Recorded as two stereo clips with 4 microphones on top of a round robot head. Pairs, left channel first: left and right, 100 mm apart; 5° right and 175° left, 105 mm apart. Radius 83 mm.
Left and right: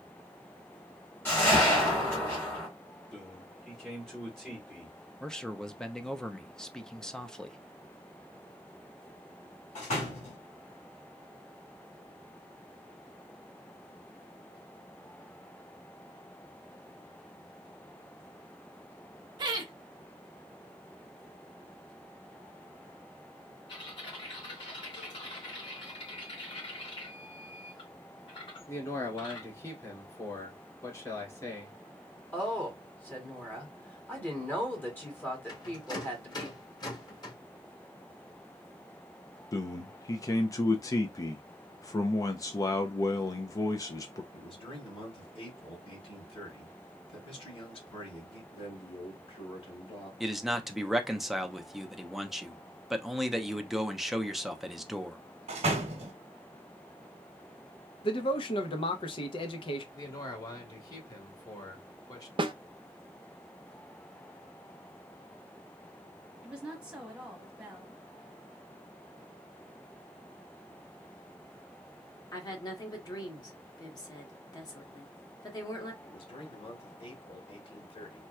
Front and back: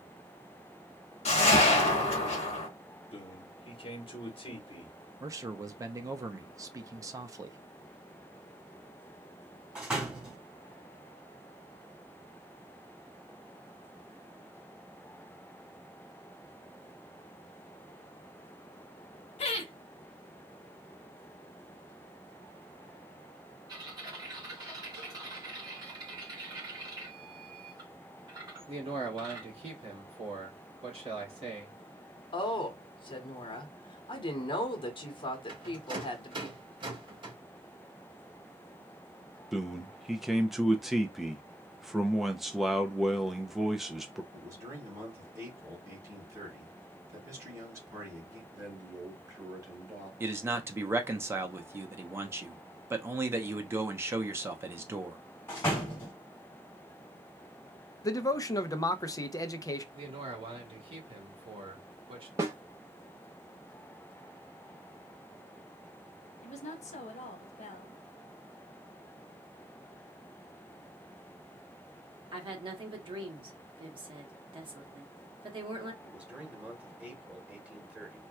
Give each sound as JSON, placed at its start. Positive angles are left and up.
{"t": 1.2, "sound": "a whoosh", "azimuth_deg": 15, "distance_m": 1.2}
{"t": 3.1, "sound": "a man speaking", "azimuth_deg": 5, "distance_m": 1.2}
{"t": 5.2, "sound": "a man speaking", "azimuth_deg": 170, "distance_m": 0.6}
{"t": 9.8, "sound": "a door slam", "azimuth_deg": 95, "distance_m": 1.9}
{"t": 19.4, "sound": "laughter", "azimuth_deg": -35, "distance_m": 0.6}
{"t": 23.7, "sound": "typing on a keyboard", "azimuth_deg": 125, "distance_m": 1.9}
{"t": 28.7, "sound": "a man speaking", "azimuth_deg": 150, "distance_m": 2.5}
{"t": 32.3, "sound": "a woman speaking", "azimuth_deg": 20, "distance_m": 1.4}
{"t": 35.5, "sound": "a rattle", "azimuth_deg": 135, "distance_m": 1.8}
{"t": 39.5, "sound": "a man speaking", "azimuth_deg": 90, "distance_m": 0.5}
{"t": 44.3, "sound": "a man speaking", "azimuth_deg": 115, "distance_m": 2.5}
{"t": 48.5, "sound": "a man speaking", "azimuth_deg": 120, "distance_m": 2.5}
{"t": 50.2, "sound": "a man speaking", "azimuth_deg": -175, "distance_m": 0.6}
{"t": 55.5, "sound": "a door slam", "azimuth_deg": -75, "distance_m": 0.9}
{"t": 58.0, "sound": "a man speaking", "azimuth_deg": 50, "distance_m": 0.6}
{"t": 59.9, "sound": "a man speaking", "azimuth_deg": 140, "distance_m": 1.6}
{"t": 62.4, "sound": "a snare drum", "azimuth_deg": -125, "distance_m": 0.6}
{"t": 66.4, "sound": "a woman speaking", "azimuth_deg": -10, "distance_m": 1.1}
{"t": 72.3, "sound": "a woman speaking", "azimuth_deg": 135, "distance_m": 1.4}
{"t": 76.0, "sound": "a man speaking", "azimuth_deg": 100, "distance_m": 1.6}